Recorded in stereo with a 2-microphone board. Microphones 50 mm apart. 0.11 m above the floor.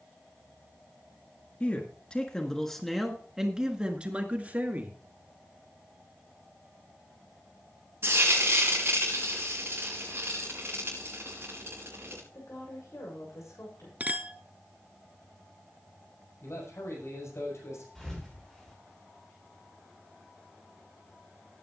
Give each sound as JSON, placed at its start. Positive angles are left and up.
{"t": 1.6, "sound": "a man speaking", "side_deg": 30, "distance_m": 1.9}
{"t": 8.0, "sound": "frying", "side_deg": -55, "distance_m": 5.5}
{"t": 12.3, "sound": "a woman speaking", "side_deg": 80, "distance_m": 6.5}
{"t": 14.0, "sound": "a clink", "side_deg": -30, "distance_m": 1.0}
{"t": 16.4, "sound": "a man speaking", "side_deg": 65, "distance_m": 7.0}
{"t": 17.9, "sound": "a thud", "side_deg": 5, "distance_m": 6.5}